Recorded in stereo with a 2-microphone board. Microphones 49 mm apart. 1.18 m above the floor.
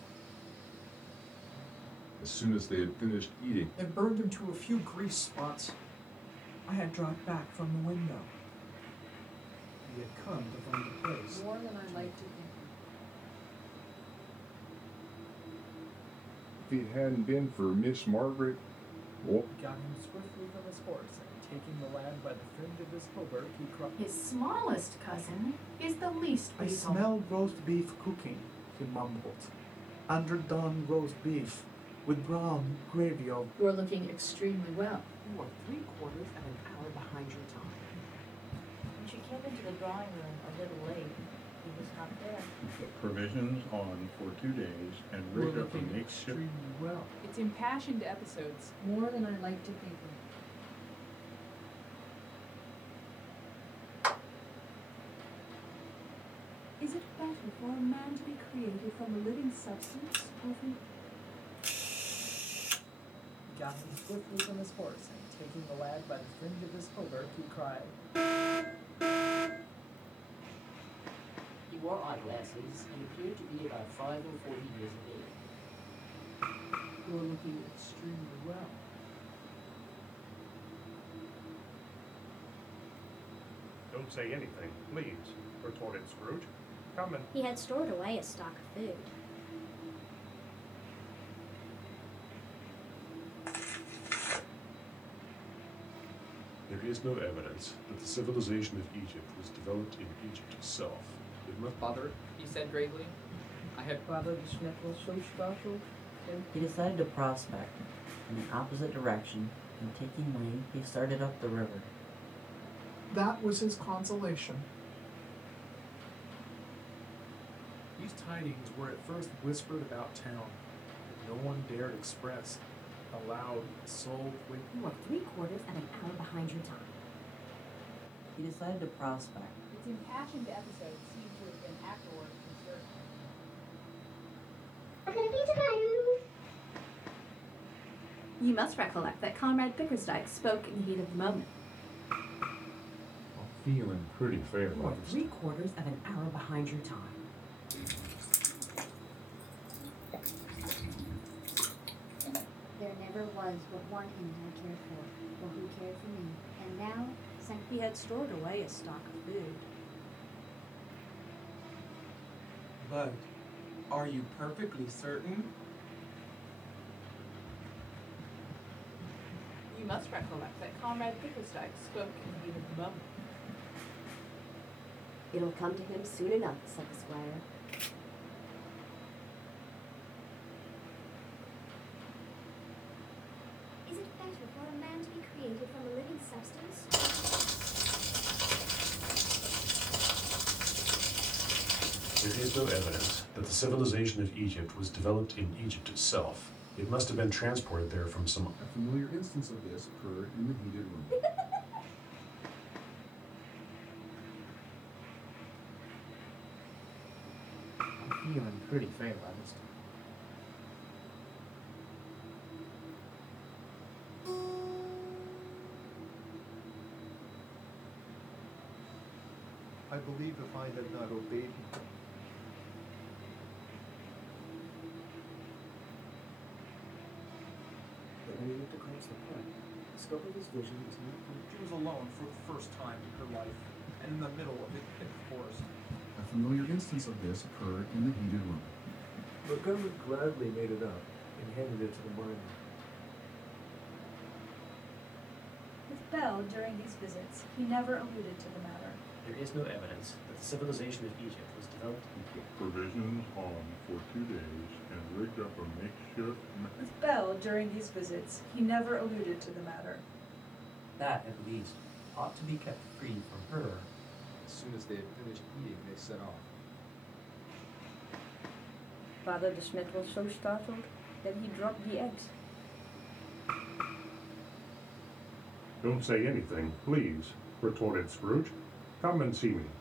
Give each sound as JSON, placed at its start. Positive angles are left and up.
{"t": 2.2, "sound": "a man speaking", "side_deg": 20, "distance_m": 1.5}
{"t": 3.8, "sound": "a woman speaking", "side_deg": 5, "distance_m": 1.2}
{"t": 6.7, "sound": "a woman speaking", "side_deg": 45, "distance_m": 0.8}
{"t": 9.8, "sound": "a man speaking", "side_deg": -75, "distance_m": 1.0}
{"t": 11.3, "sound": "a woman speaking", "side_deg": -60, "distance_m": 0.7}
{"t": 16.6, "sound": "a man speaking", "side_deg": -15, "distance_m": 0.6}
{"t": 19.5, "sound": "a man speaking", "side_deg": -35, "distance_m": 0.6}
{"t": 24.0, "sound": "a woman speaking", "side_deg": -40, "distance_m": 1.5}
{"t": 26.6, "sound": "a man speaking", "side_deg": -45, "distance_m": 0.9}
{"t": 33.6, "sound": "a woman speaking", "side_deg": -65, "distance_m": 1.5}
{"t": 35.2, "sound": "a woman speaking", "side_deg": 5, "distance_m": 1.0}
{"t": 39.0, "sound": "a woman speaking", "side_deg": -25, "distance_m": 1.2}
{"t": 42.6, "sound": "a man speaking", "side_deg": -20, "distance_m": 0.8}
{"t": 45.3, "sound": "a woman speaking", "side_deg": -50, "distance_m": 1.4}
{"t": 47.2, "sound": "a woman speaking", "side_deg": 0, "distance_m": 0.6}
{"t": 48.8, "sound": "a woman speaking", "side_deg": -25, "distance_m": 0.8}
{"t": 54.0, "sound": "a clap", "side_deg": -30, "distance_m": 0.9}
{"t": 56.8, "sound": "a woman speaking", "side_deg": 40, "distance_m": 1.0}
{"t": 59.8, "sound": "a camera shutter", "side_deg": -40, "distance_m": 0.6}
{"t": 63.5, "sound": "a man speaking", "side_deg": 70, "distance_m": 0.7}
{"t": 68.2, "sound": "an alarm", "side_deg": -10, "distance_m": 1.4}
{"t": 71.7, "sound": "a woman speaking", "side_deg": -60, "distance_m": 1.7}
{"t": 77.1, "sound": "a woman speaking", "side_deg": -75, "distance_m": 1.5}
{"t": 83.9, "sound": "a man speaking", "side_deg": -30, "distance_m": 0.7}
{"t": 87.3, "sound": "a woman speaking", "side_deg": 5, "distance_m": 0.9}
{"t": 93.5, "sound": "tearing paper", "side_deg": 55, "distance_m": 0.6}
{"t": 96.7, "sound": "a man speaking", "side_deg": -5, "distance_m": 0.9}
{"t": 101.8, "sound": "a man speaking", "side_deg": 20, "distance_m": 0.6}
{"t": 104.1, "sound": "a woman speaking", "side_deg": -35, "distance_m": 0.8}
{"t": 106.5, "sound": "a man speaking", "side_deg": -50, "distance_m": 1.3}
{"t": 113.1, "sound": "a woman speaking", "side_deg": -25, "distance_m": 1.1}
{"t": 118.0, "sound": "a man speaking", "side_deg": 5, "distance_m": 0.6}
{"t": 124.7, "sound": "a woman speaking", "side_deg": 45, "distance_m": 0.7}
{"t": 128.4, "sound": "a man speaking", "side_deg": 60, "distance_m": 0.9}
{"t": 129.7, "sound": "a woman speaking", "side_deg": -40, "distance_m": 0.9}
{"t": 135.1, "sound": "singing", "side_deg": 35, "distance_m": 1.1}
{"t": 138.4, "sound": "a woman speaking", "side_deg": 50, "distance_m": 0.7}
{"t": 143.4, "sound": "a man speaking", "side_deg": -30, "distance_m": 0.5}
{"t": 144.7, "sound": "a woman speaking", "side_deg": -50, "distance_m": 1.2}
{"t": 147.7, "sound": "crushing", "side_deg": 85, "distance_m": 0.8}
{"t": 152.8, "sound": "a woman speaking", "side_deg": -70, "distance_m": 0.6}
{"t": 157.7, "sound": "a woman speaking", "side_deg": 85, "distance_m": 0.5}
{"t": 162.8, "sound": "a woman speaking", "side_deg": 20, "distance_m": 1.5}
{"t": 169.7, "sound": "a woman speaking", "side_deg": -25, "distance_m": 1.1}
{"t": 175.3, "sound": "a woman speaking", "side_deg": -75, "distance_m": 0.7}
{"t": 177.7, "sound": "chopping", "side_deg": 25, "distance_m": 0.6}
{"t": 183.9, "sound": "a woman speaking", "side_deg": -20, "distance_m": 1.1}
{"t": 186.9, "sound": "crumpling", "side_deg": 10, "distance_m": 1.2}
{"t": 192.2, "sound": "a man speaking", "side_deg": 10, "distance_m": 1.3}
{"t": 198.6, "sound": "a man speaking", "side_deg": -30, "distance_m": 0.9}
{"t": 201.1, "sound": "a giggle", "side_deg": 75, "distance_m": 0.9}
{"t": 208.0, "sound": "a man speaking", "side_deg": -50, "distance_m": 0.7}
{"t": 214.2, "sound": "a guitar", "side_deg": -55, "distance_m": 1.6}
{"t": 219.9, "sound": "a man speaking", "side_deg": -75, "distance_m": 0.6}
{"t": 221.7, "sound": "a microwave", "side_deg": -50, "distance_m": 1.1}
{"t": 228.3, "sound": "a man speaking", "side_deg": 50, "distance_m": 0.9}
{"t": 231.5, "sound": "a man speaking", "side_deg": -65, "distance_m": 0.8}
{"t": 236.2, "sound": "a man speaking", "side_deg": -5, "distance_m": 1.1}
{"t": 239.4, "sound": "a man speaking", "side_deg": -65, "distance_m": 1.0}
{"t": 245.9, "sound": "a woman speaking", "side_deg": -70, "distance_m": 1.4}
{"t": 249.2, "sound": "a man speaking", "side_deg": 20, "distance_m": 1.1}
{"t": 252.2, "sound": "a man speaking", "side_deg": 40, "distance_m": 0.5}
{"t": 256.8, "sound": "a woman speaking", "side_deg": -50, "distance_m": 1.5}
{"t": 261.0, "sound": "a man speaking", "side_deg": -50, "distance_m": 1.5}
{"t": 264.4, "sound": "a man speaking", "side_deg": -15, "distance_m": 0.8}
{"t": 269.3, "sound": "a woman speaking", "side_deg": 40, "distance_m": 0.6}
{"t": 275.8, "sound": "a man speaking", "side_deg": -80, "distance_m": 0.6}